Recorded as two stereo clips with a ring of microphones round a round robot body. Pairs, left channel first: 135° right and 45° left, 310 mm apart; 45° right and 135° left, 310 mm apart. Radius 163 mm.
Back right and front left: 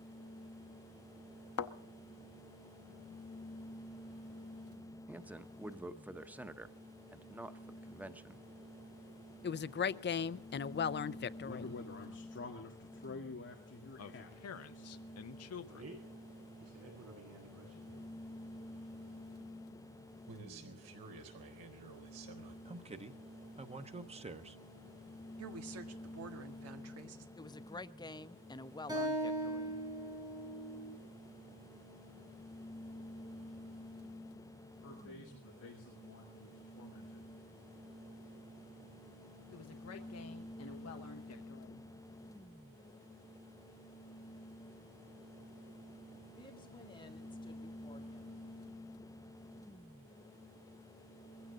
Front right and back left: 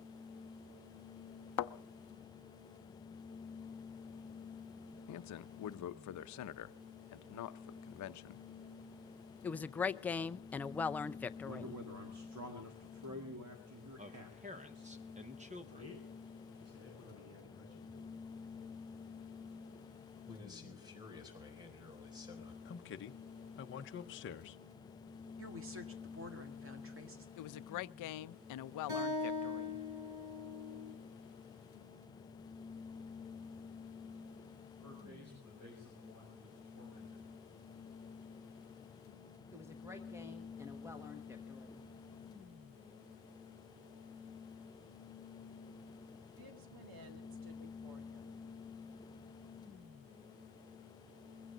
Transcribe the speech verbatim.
Hansen would vote for their senator and not for the convention. It was a great game and a well-earned victory. I wonder whether I'm strong enough to throw you after your of cap. Parents and children. Lena seemed furious when I handed her only seven. Come, Kitty. I want you upstairs. Here we searched the border and found traces. It was a great game and a well-earned victory. Her face, the face of the one who was tormented. It was a great game and a well-earned victory. Bibbs went in and stood before him.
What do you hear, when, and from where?
1.6 s a thud: 90° right, 0.6 m
5.1 s a man speaking: 40° right, 0.9 m
9.4 s a woman speaking: 125° right, 0.5 m
11.4 s a man speaking: 170° left, 1.7 m
14.0 s a man speaking: 160° right, 0.9 m
15.7 s a man speaking: 90° left, 9.5 m
20.3 s a man speaking: 60° left, 4 m
22.6 s a man speaking: 15° right, 1.0 m
25.4 s a woman speaking: 85° left, 1.8 m
27.4 s a woman speaking: 60° right, 0.6 m
28.9 s a guitar: 125° left, 7 m
34.8 s a man speaking: 175° left, 5.5 m
39.5 s a woman speaking: 145° right, 1.2 m
46.4 s a woman speaking: 150° left, 1.5 m